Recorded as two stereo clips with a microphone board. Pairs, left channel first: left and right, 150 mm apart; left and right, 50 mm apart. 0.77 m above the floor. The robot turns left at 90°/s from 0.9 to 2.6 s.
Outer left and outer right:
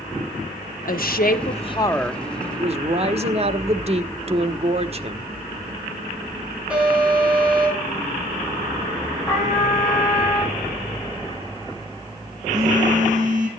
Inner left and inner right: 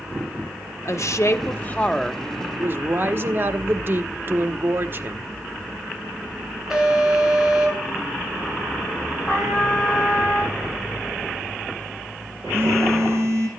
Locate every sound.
0.8 s a woman speaking: 110° left, 1.1 m; by 5.3 s 45° right, 1.1 m
6.7 s an alarm: 10° right (ahead or behind), 6 m
9.3 s a trumpet: 5° left (ahead or behind), 9 m
12.5 s a phone buzzing: 50° right (ahead or behind), 7 m